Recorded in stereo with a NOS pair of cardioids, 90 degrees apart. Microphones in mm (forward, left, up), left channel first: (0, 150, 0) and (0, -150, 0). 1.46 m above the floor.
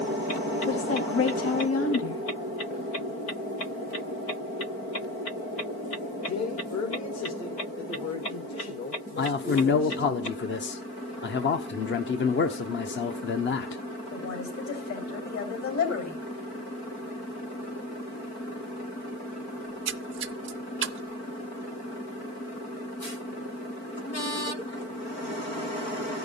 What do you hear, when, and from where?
0.7 s a woman speaking: 50° left, 2.5 m
6.3 s a man speaking: 55° left, 2.5 m
9.2 s a man speaking: 40° left, 0.8 m
14.1 s a woman speaking: 60° left, 4 m
19.6 s a splash: 45° right, 0.6 m